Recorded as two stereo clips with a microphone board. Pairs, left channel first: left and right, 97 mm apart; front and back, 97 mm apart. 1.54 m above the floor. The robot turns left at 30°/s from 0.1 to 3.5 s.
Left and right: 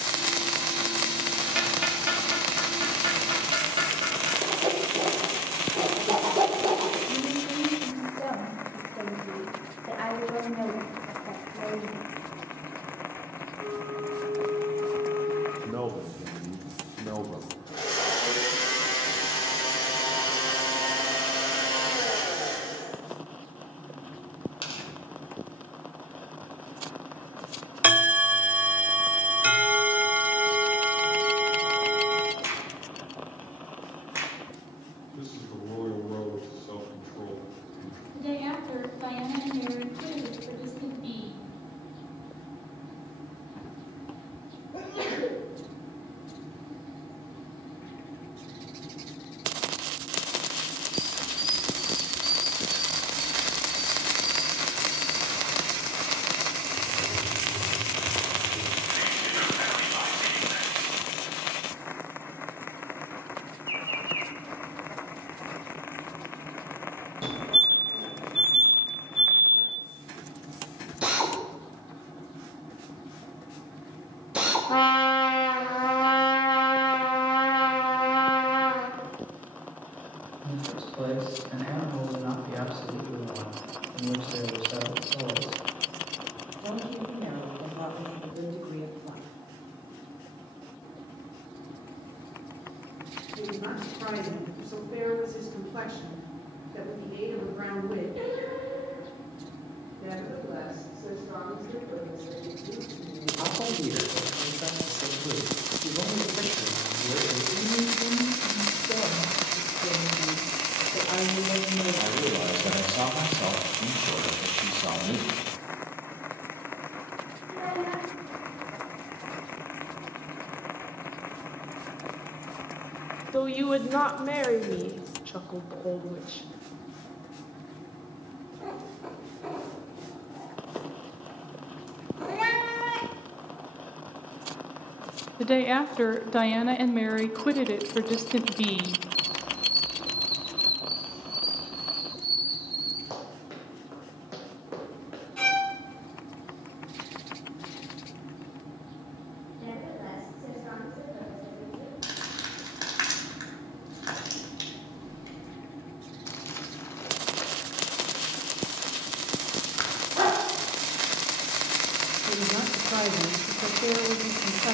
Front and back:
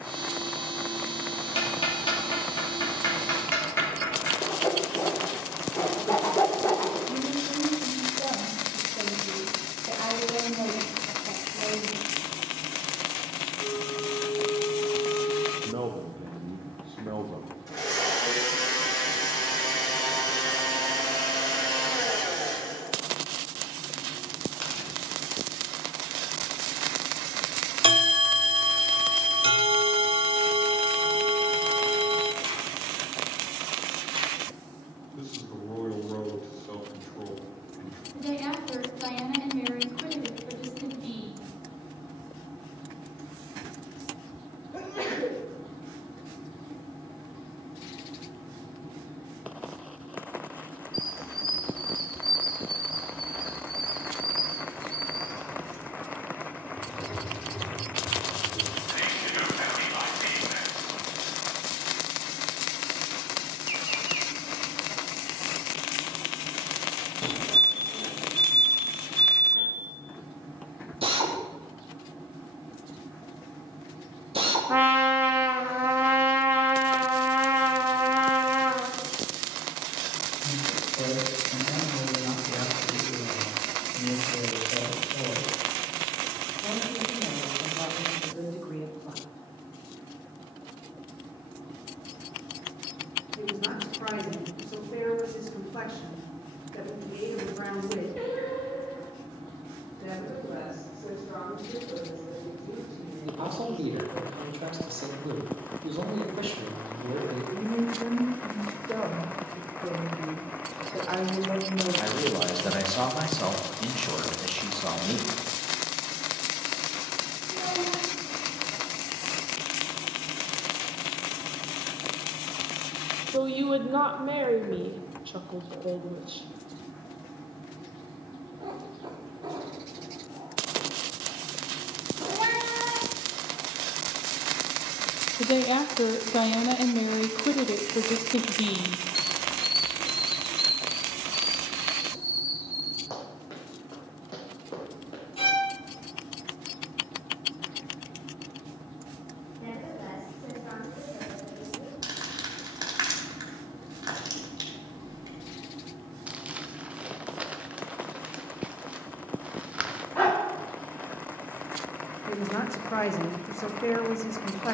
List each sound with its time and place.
1.6 s ticking: 5° right, 2.5 m; by 4.3 s 65° right, 2.5 m
4.4 s sawing: 60° right, 1.3 m
7.1 s a woman speaking: 175° right, 1.3 m
13.6 s a flute: 65° right, 4.5 m
15.6 s a man speaking: 150° right, 0.7 m
17.7 s a blender: 50° left, 3 m
24.6 s tearing paper: 80° left, 1.8 m
27.8 s a bell: 160° right, 0.7 m
32.4 s a crack: 150° right, 1.3 m
35.2 s a man speaking: 70° left, 3 m
38.1 s a woman speaking: 85° right, 5.5 m
44.7 s a sneeze: 65° left, 2.5 m
50.9 s a squeak: 135° left, 1.7 m
56.8 s writing: 75° right, 1.8 m
58.9 s whispering: 45° right, 5 m
63.7 s a bird: 130° left, 1.3 m
67.2 s a fire alarm: 80° right, 3 m
71.0 s a drill: 170° right, 1.7 m
74.7 s a trumpet: 115° left, 1.5 m
80.4 s a man speaking: 10° right, 3.5 m
86.6 s a woman speaking: 85° right, 4 m
93.3 s a woman speaking: 40° right, 4.5 m
98.2 s singing: 75° right, 4.5 m
100.0 s a woman speaking: 55° right, 4.5 m
103.2 s a man speaking: 170° right, 2 m
107.5 s a woman speaking: 100° left, 1.1 m
112.0 s a man speaking: 85° right, 1.6 m
117.5 s a child speaking: 165° right, 1.9 m
123.3 s a woman speaking: 165° left, 0.9 m
128.6 s a cat meowing: 170° right, 1.3 m
135.4 s a woman speaking: 10° left, 0.6 m
139.2 s a squeak: 20° left, 0.7 m
140.9 s a squeak: 55° right, 5.5 m
143.1 s running footsteps: 50° right, 4 m; by 145.2 s 25° right, 4 m
145.4 s a violin: 10° left, 2.5 m
149.6 s a woman speaking: 50° right, 4 m
152.0 s crumpling: 135° right, 2.5 m
156.3 s crumpling: 115° left, 0.7 m
160.2 s a dog barking: 75° right, 4 m
162.3 s a woman speaking: 60° right, 0.9 m